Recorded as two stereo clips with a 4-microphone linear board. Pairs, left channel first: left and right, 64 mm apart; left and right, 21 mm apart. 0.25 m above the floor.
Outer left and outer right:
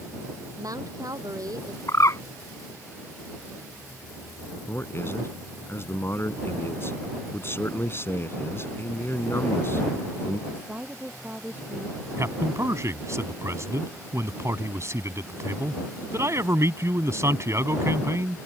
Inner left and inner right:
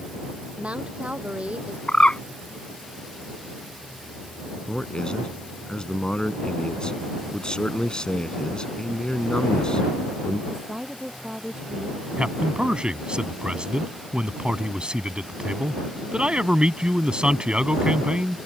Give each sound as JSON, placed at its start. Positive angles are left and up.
{"t": 0.6, "sound": "a woman speaking", "side_deg": -75}
{"t": 1.9, "sound": "a bird", "side_deg": 60}
{"t": 4.7, "sound": "a man speaking", "side_deg": 45}
{"t": 10.5, "sound": "a woman speaking", "side_deg": -25}
{"t": 12.2, "sound": "a man speaking", "side_deg": -50}